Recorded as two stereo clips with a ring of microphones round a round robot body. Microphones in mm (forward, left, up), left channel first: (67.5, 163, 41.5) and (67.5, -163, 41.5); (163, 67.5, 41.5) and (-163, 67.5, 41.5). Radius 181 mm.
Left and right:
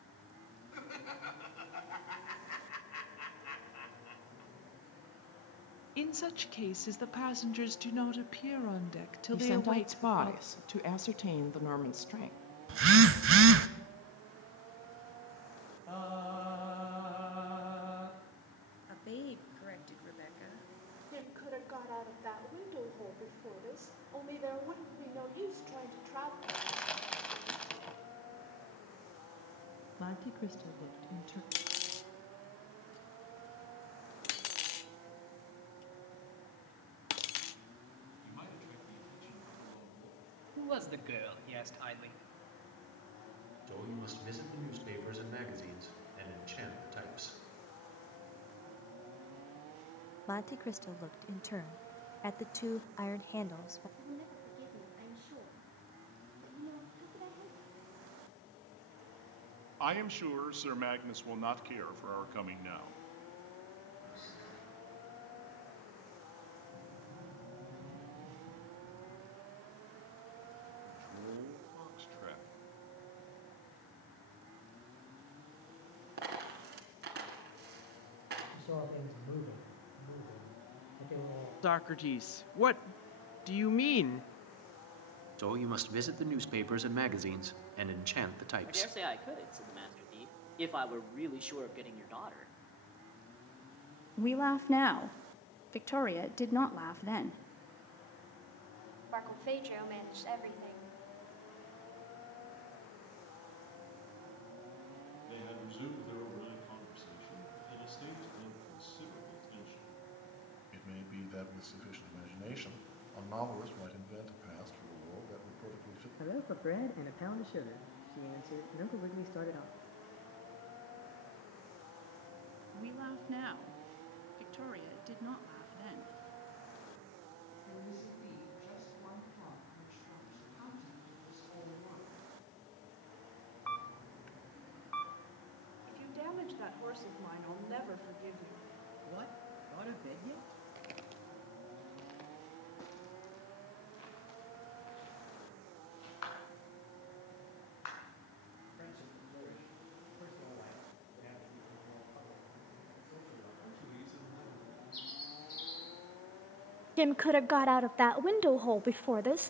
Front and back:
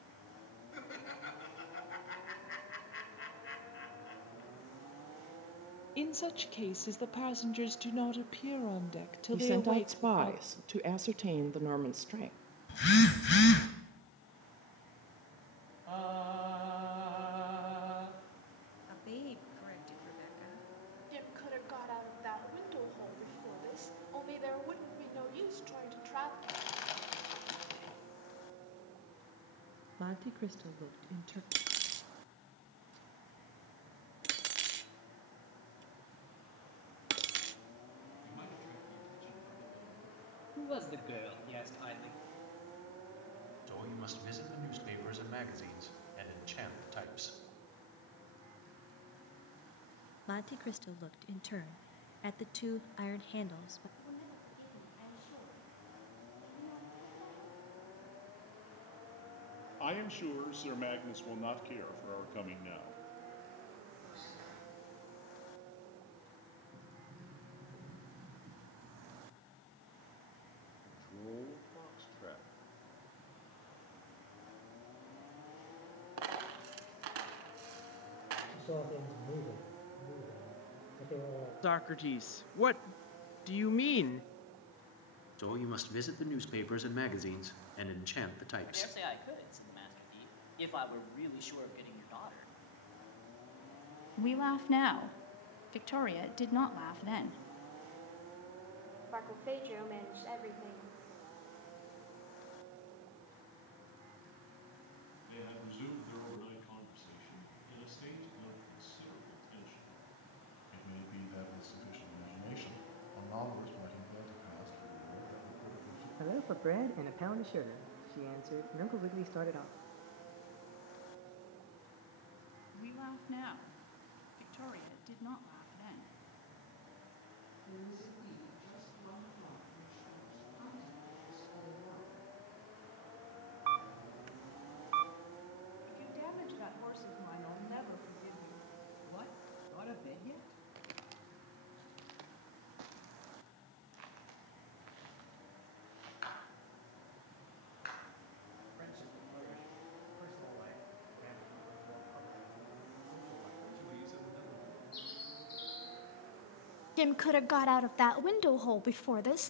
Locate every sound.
0.7 s laughter: 55° left, 4 m
6.0 s a woman speaking: 70° left, 1.0 m
9.3 s a woman speaking: 115° left, 0.7 m
12.7 s a phone buzzing: 55° right, 0.8 m
15.9 s singing: 175° left, 5.5 m
18.9 s a woman speaking: 40° left, 1.7 m
21.1 s a woman speaking: 170° right, 3 m
26.4 s crushing: 5° left, 2 m
30.0 s a woman speaking: 135° left, 1.2 m
31.5 s cutlery clinking: 120° left, 0.7 m
38.2 s a man speaking: 55° left, 6.5 m
40.6 s a man speaking: 75° right, 1.9 m
43.7 s a man speaking: 155° right, 4 m
50.3 s a woman speaking: 15° left, 0.6 m
54.0 s a woman speaking: 30° right, 2.5 m
59.8 s a man speaking: 70° right, 1.4 m
64.0 s whispering: 140° left, 9 m
66.7 s a sliding door: 115° left, 5 m
70.8 s a man speaking: 75° right, 1.7 m
76.2 s a dropped coin: 155° right, 2.5 m
78.5 s a man speaking: 70° left, 3 m
81.6 s a man speaking: 50° left, 0.6 m
85.4 s a man speaking: 55° right, 1.4 m
88.7 s a man speaking: 5° right, 2 m
94.2 s a woman speaking: 10° left, 1.3 m
99.1 s a woman speaking: 95° right, 2.0 m
105.3 s a man speaking: 15° left, 8 m
110.7 s a man speaking: straight ahead, 5.5 m
116.2 s a man speaking: 145° left, 1.1 m
122.7 s a woman speaking: 40° right, 1.5 m
127.7 s a woman speaking: 50° left, 7.5 m
133.7 s a camera shutter: 175° left, 0.9 m
135.9 s a woman speaking: 45° right, 3 m
139.1 s a man speaking: 40° right, 1.6 m
140.8 s footsteps: 135° right, 0.9 m; by 146.1 s 165° left, 6 m
146.2 s a clap: 60° left, 7.5 m
148.7 s a man speaking: 155° left, 4.5 m
153.6 s a man speaking: 150° left, 6 m
154.9 s a bird: 45° left, 10 m
157.0 s a woman speaking: 5° right, 0.6 m